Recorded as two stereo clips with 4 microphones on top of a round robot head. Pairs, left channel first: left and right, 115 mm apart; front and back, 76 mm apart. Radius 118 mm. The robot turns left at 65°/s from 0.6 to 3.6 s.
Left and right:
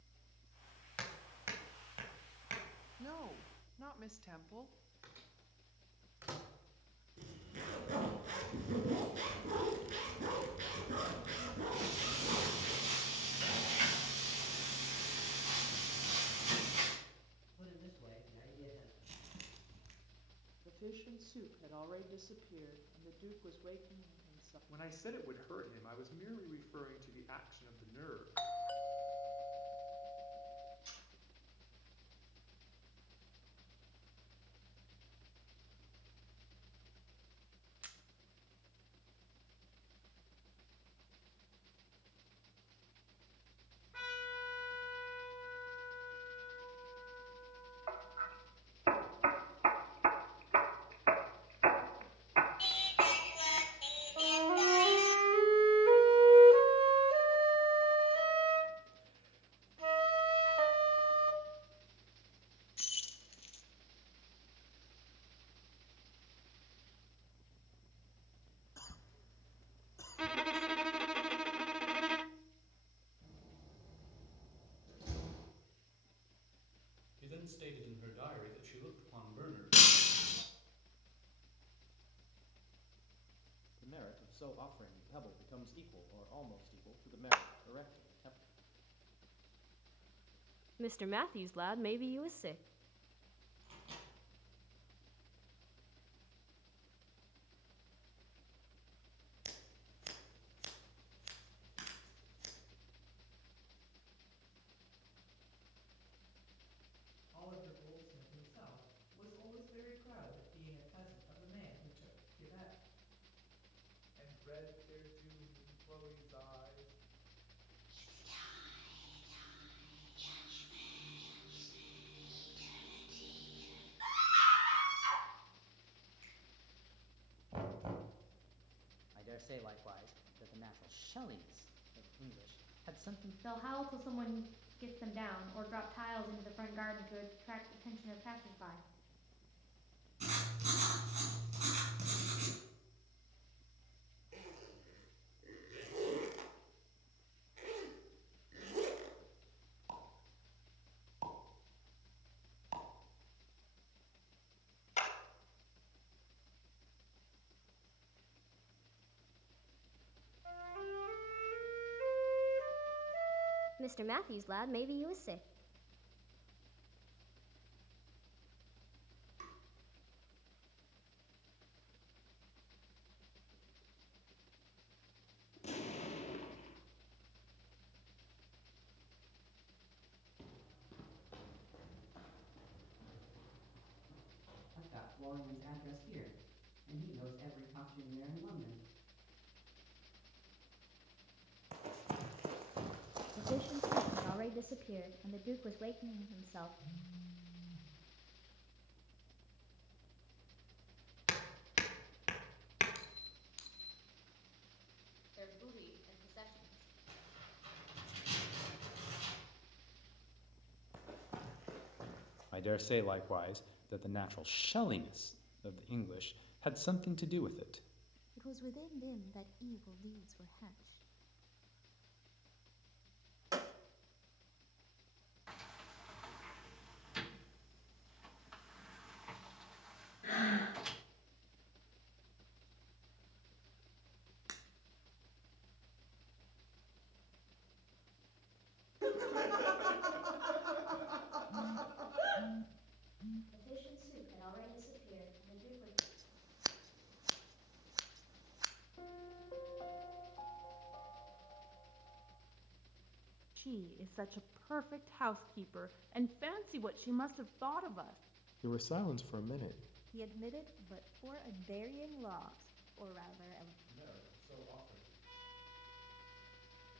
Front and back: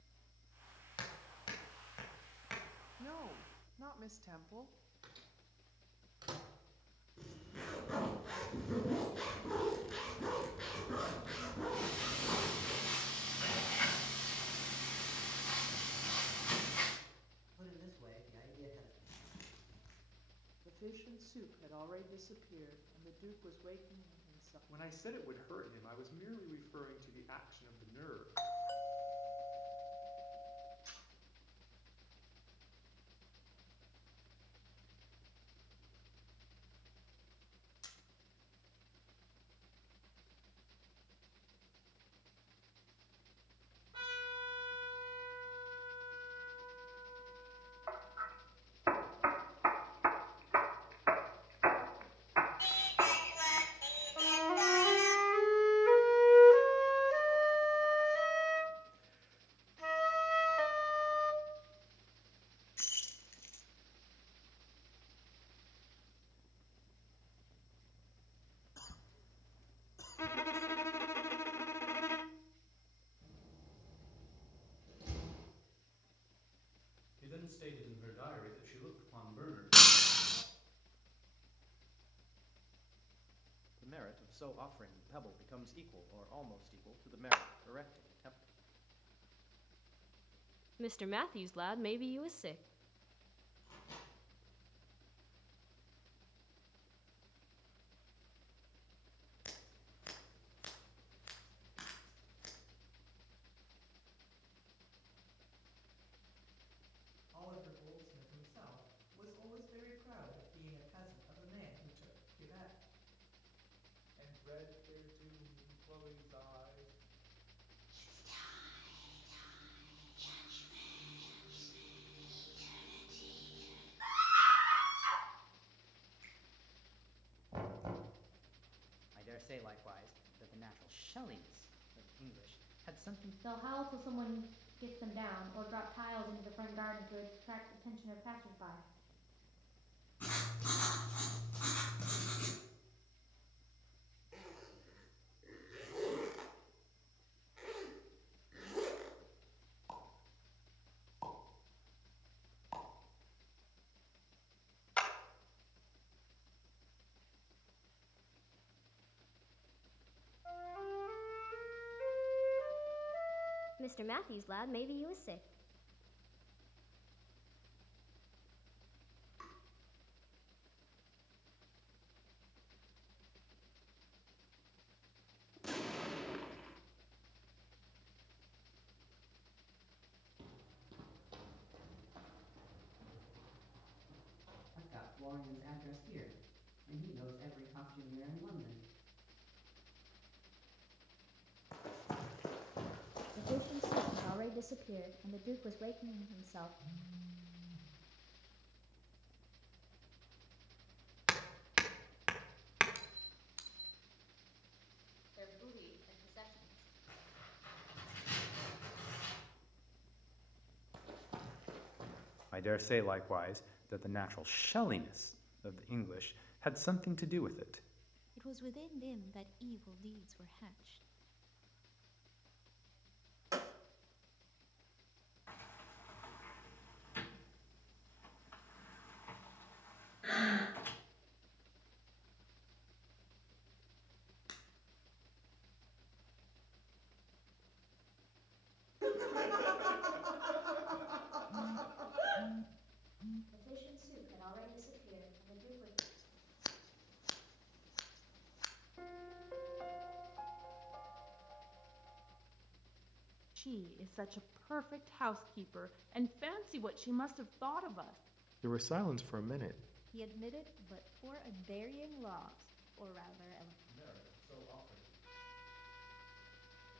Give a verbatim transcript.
No, not Miss Temple. Put it this way, the idea has... The fish and soup had already disappeared, and the Duke was waking inside. When I said it would hurt him, I was merely referring to the action of the nerve. He then stated in her diary that she looked upon Bernard the merit of so offering the pebble becomes equal, or almost equal, to the merit of erecting the temple. Mister Matthews, lad, maybe you is sick. Oliver Goldsmith himself was always very proud of being a cousin of the man who took Quebec. And read there too in Chloe's eyes. I dare say, likewise, that the natural Shelleys of English had something... They'll howl till someone gets them down, or drop tiles into the front garden to attract attention of passers-by. Mister Matthews, lad, maybe you is sick. I've got Florian's address here, and he knows every costume there in London. The fish and soup had already disappeared, and the Duke was wakening himself. Their booty and possessions. I dare say, likewise, that the natural Shelleyness of the English had something to do with it. It was within them that evil deeds were hatched. The fish and soup had already disappeared, and the Duke was... She is such a perfect housekeeper, and fancy what she must have thought of us. There was silence for a minute. He admitted, but for a varying loss, or rather... Merit so often.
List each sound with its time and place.
1.0 s hammering: 10° left, 4.5 m; by 2.6 s 95° right, 4.5 m
3.0 s a woman speaking: 130° right, 1.1 m; by 4.8 s 170° right, 1.1 m
5.0 s a microwave: 160° right, 2.5 m
7.2 s a zipper: 85° right, 3 m
11.7 s frying: 70° right, 7.5 m
17.6 s a man speaking: 135° left, 4.5 m
19.0 s crumpling: 65° right, 2 m
20.6 s a woman speaking: 140° right, 1.5 m
24.7 s a man speaking: 35° left, 2 m
28.4 s a doorbell: 25° left, 1.1 m
30.9 s a camera shutter: 130° right, 10 m
37.8 s a camera shutter: 15° right, 1.7 m
43.9 s a trumpet: 175° right, 5.5 m
47.9 s hammering: 125° right, 1.1 m
52.6 s singing: 55° left, 1.8 m
54.2 s a flute: 90° right, 1.5 m
62.8 s keys jangling: 60° left, 0.8 m
68.8 s a cough: 30° left, 0.8 m
70.2 s a violin: 10° right, 0.6 m
73.2 s a door slam: 140° right, 7.5 m
77.2 s a man speaking: 65° right, 4 m
79.7 s breaking glass: 85° left, 0.8 m
83.8 s a man speaking: 95° left, 1.5 m
87.3 s a clap: 140° right, 0.6 m
90.8 s a woman speaking: 120° right, 0.5 m
93.6 s a microwave: 50° right, 6.5 m
99.5 s scissors: 65° right, 3.5 m
101.8 s a crack: 85° right, 3 m
107.3 s a woman speaking: 140° left, 5 m
114.2 s a woman speaking: 160° left, 4 m
117.9 s whispering: 135° right, 2.5 m
124.0 s a scream: 130° right, 10 m
126.2 s a finger snap: 135° right, 9 m
127.5 s knocking: 140° right, 3 m
129.2 s a man speaking: 110° right, 1.4 m
133.4 s a woman speaking: 175° left, 1.5 m
140.2 s writing: 70° right, 5 m
144.3 s a zipper: 95° right, 2.5 m
149.9 s a pop: 90° right, 3 m
155.0 s a clap: 75° left, 3 m
160.4 s a flute: 85° right, 0.8 m
163.8 s a woman speaking: 35° right, 0.5 m
169.4 s tapping: 95° right, 2.5 m
175.6 s an explosion: 85° left, 1.5 m
180.4 s footsteps: straight behind, 1.3 m; by 184.7 s 155° left, 5.5 m
184.8 s a man speaking: 135° right, 6.5 m
191.7 s running footsteps: 60° right, 2 m; by 194.4 s 15° right, 1.1 m
193.4 s a woman speaking: 160° right, 1.0 m
196.8 s a phone buzzing: 130° left, 1.8 m
201.3 s hammering: 105° left, 1.6 m
202.9 s a squeak: 120° left, 1.4 m
205.4 s a woman speaking: 35° left, 3 m
207.1 s tearing paper: 60° right, 10 m
210.9 s running footsteps: 165° right, 1.7 m; by 212.4 s 155° right, 3 m
212.5 s a man speaking: 60° left, 0.8 m
218.4 s a woman speaking: 85° left, 0.9 m
223.5 s a gunshot: 145° right, 1.0 m
225.5 s a sliding door: 10° right, 1.1 m
230.2 s breathing: 85° left, 3 m
234.5 s a crack: 30° right, 1.1 m
239.0 s laughter: 145° right, 1.8 m
241.5 s a phone buzzing: 55° left, 2.5 m
243.5 s a woman speaking: 155° left, 6.5 m
246.0 s scissors: 30° right, 0.7 m
249.0 s a piano: 95° left, 1.4 m
253.6 s a woman speaking: 130° right, 0.8 m
258.6 s a man speaking: 105° left, 0.8 m
260.1 s a woman speaking: 120° right, 0.9 m
263.9 s a man speaking: 60° right, 3.5 m
265.2 s a trumpet: 80° right, 7 m